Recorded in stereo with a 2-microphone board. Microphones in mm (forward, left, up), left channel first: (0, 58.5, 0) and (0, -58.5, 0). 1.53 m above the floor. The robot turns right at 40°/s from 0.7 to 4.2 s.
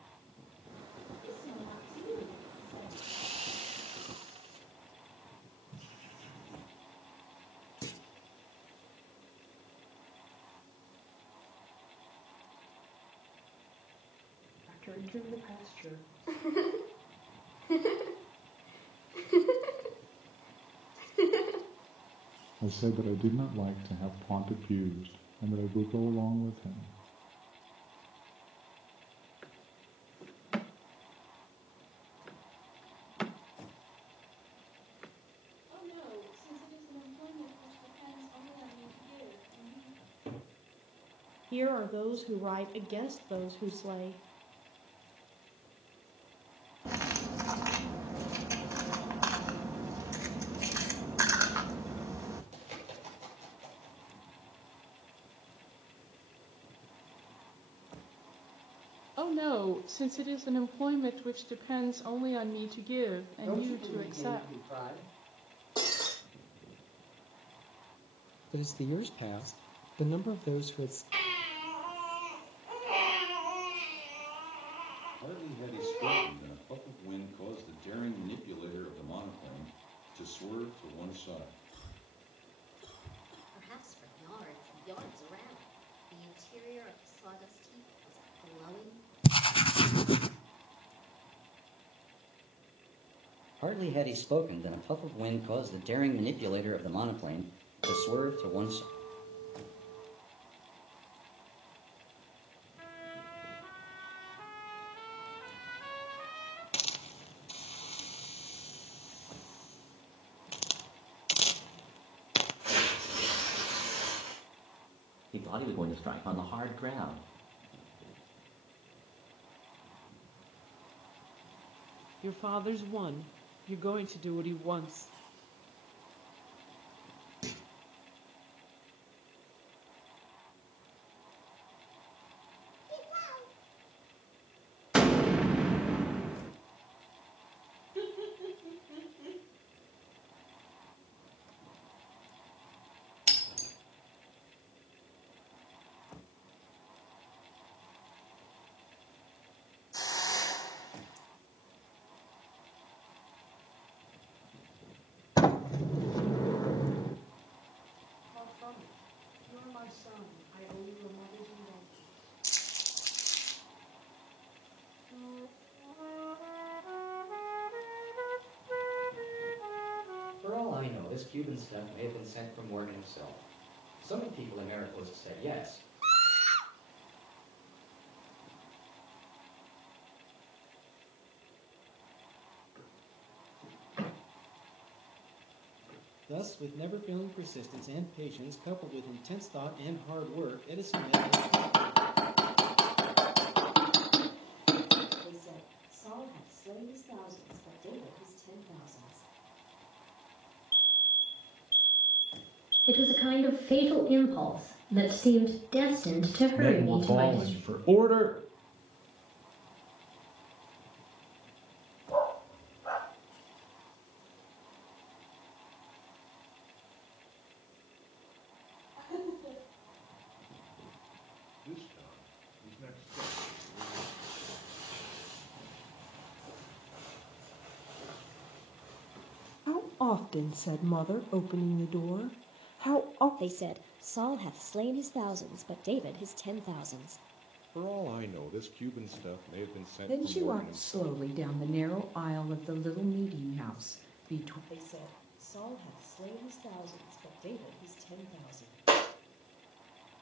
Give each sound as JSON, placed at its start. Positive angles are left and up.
{"t": 1.1, "sound": "a woman speaking", "azimuth_deg": 50, "distance_m": 5.0}
{"t": 2.9, "sound": "sawing", "azimuth_deg": -120, "distance_m": 0.9}
{"t": 5.7, "sound": "writing", "side_deg": -60, "distance_m": 6.0}
{"t": 7.8, "sound": "a clunk", "side_deg": 30, "distance_m": 0.7}
{"t": 14.7, "sound": "a woman speaking", "side_deg": -10, "distance_m": 3.5}
{"t": 16.3, "sound": "a giggle", "side_deg": 25, "distance_m": 2.0}
{"t": 22.6, "sound": "a man speaking", "side_deg": -60, "distance_m": 1.0}
{"t": 29.4, "sound": "a drawer", "side_deg": 5, "distance_m": 0.7}
{"t": 35.7, "sound": "a woman speaking", "side_deg": -65, "distance_m": 5.5}
{"t": 40.0, "sound": "a cupboard door", "side_deg": -75, "distance_m": 4.0}
{"t": 41.5, "sound": "a woman speaking", "side_deg": -70, "distance_m": 1.3}
{"t": 46.9, "sound": "cutlery clinking", "side_deg": -25, "distance_m": 1.4}
{"t": 52.5, "sound": "a bird", "side_deg": -80, "distance_m": 7.5}
{"t": 59.2, "sound": "a woman speaking", "side_deg": -35, "distance_m": 1.2}
{"t": 63.4, "sound": "a man speaking", "side_deg": -45, "distance_m": 8.5}
{"t": 65.8, "sound": "breaking glass", "side_deg": 35, "distance_m": 2.5}
{"t": 68.5, "sound": "a man speaking", "side_deg": 60, "distance_m": 0.8}
{"t": 71.1, "sound": "a baby crying", "side_deg": -70, "distance_m": 9.5}
{"t": 75.2, "sound": "a man speaking", "side_deg": 70, "distance_m": 3.0}
{"t": 81.7, "sound": "a cough", "side_deg": 50, "distance_m": 5.0}
{"t": 83.5, "sound": "a woman speaking", "side_deg": -5, "distance_m": 4.5}
{"t": 89.2, "sound": "writing", "side_deg": 50, "distance_m": 0.5}
{"t": 93.6, "sound": "a man speaking", "side_deg": -70, "distance_m": 1.2}
{"t": 97.8, "sound": "a chime", "side_deg": -40, "distance_m": 3.0}
{"t": 102.8, "sound": "a trumpet", "side_deg": 0, "distance_m": 2.5}
{"t": 106.7, "sound": "a hiss", "side_deg": 65, "distance_m": 0.6}
{"t": 112.6, "sound": "tearing paper", "side_deg": -70, "distance_m": 7.5}
{"t": 115.3, "sound": "a man speaking", "side_deg": -40, "distance_m": 2.0}
{"t": 122.2, "sound": "a woman speaking", "side_deg": -65, "distance_m": 0.8}
{"t": 127.4, "sound": "a clunk", "side_deg": -30, "distance_m": 0.9}
{"t": 132.9, "sound": "a child speaking", "side_deg": 75, "distance_m": 2.5}
{"t": 134.9, "sound": "an explosion", "side_deg": -5, "distance_m": 1.4}
{"t": 137.9, "sound": "laughter", "side_deg": -20, "distance_m": 4.0}
{"t": 143.3, "sound": "breaking glass", "side_deg": -70, "distance_m": 2.5}
{"t": 149.9, "sound": "a hiss", "side_deg": 30, "distance_m": 0.7}
{"t": 155.4, "sound": "a sliding door", "side_deg": 35, "distance_m": 1.1}
{"t": 158.3, "sound": "a woman speaking", "side_deg": -35, "distance_m": 6.0}
{"t": 162.4, "sound": "crumpling", "side_deg": 30, "distance_m": 1.6}
{"t": 165.1, "sound": "a flute", "side_deg": -20, "distance_m": 1.1}
{"t": 170.4, "sound": "a man speaking", "side_deg": -80, "distance_m": 4.5}
{"t": 176.0, "sound": "a scream", "side_deg": -65, "distance_m": 0.6}
{"t": 182.8, "sound": "a drawer", "side_deg": -30, "distance_m": 7.5}
{"t": 186.3, "sound": "a man speaking", "side_deg": -70, "distance_m": 1.4}
{"t": 190.9, "sound": "hammering", "side_deg": 55, "distance_m": 2.5}
{"t": 195.2, "sound": "a woman speaking", "side_deg": -35, "distance_m": 5.0}
{"t": 200.7, "sound": "a fire alarm", "side_deg": -25, "distance_m": 1.9}
{"t": 202.9, "sound": "a woman speaking", "side_deg": -15, "distance_m": 6.5}
{"t": 206.6, "sound": "a man speaking", "side_deg": -60, "distance_m": 2.0}
{"t": 212.1, "sound": "a dog barking", "side_deg": 25, "distance_m": 3.0}
{"t": 219.0, "sound": "laughter", "side_deg": -60, "distance_m": 8.5}
{"t": 221.6, "sound": "a man speaking", "side_deg": 0, "distance_m": 3.5}
{"t": 223.1, "sound": "footsteps", "side_deg": -35, "distance_m": 8.5}
{"t": 229.7, "sound": "a woman speaking", "side_deg": 50, "distance_m": 1.0}
{"t": 233.4, "sound": "a woman speaking", "side_deg": -65, "distance_m": 0.6}
{"t": 237.8, "sound": "a man speaking", "side_deg": -80, "distance_m": 0.9}
{"t": 240.1, "sound": "a woman speaking", "side_deg": -10, "distance_m": 1.8}
{"t": 244.7, "sound": "a woman speaking", "side_deg": 80, "distance_m": 2.5}
{"t": 248.9, "sound": "breaking glass", "side_deg": -55, "distance_m": 7.0}